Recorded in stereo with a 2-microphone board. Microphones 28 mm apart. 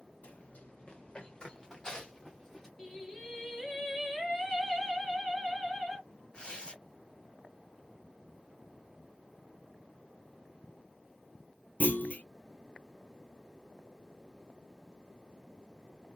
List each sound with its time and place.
0.2 s running footsteps: 55° left (ahead or behind), 1.3 m; by 2.7 s 5° left (ahead or behind), 2 m
2.8 s singing: 5° right (ahead or behind), 2 m
6.3 s tearing paper: 30° left (ahead or behind), 1.7 m
11.8 s a clunk: 75° left (ahead or behind), 0.7 m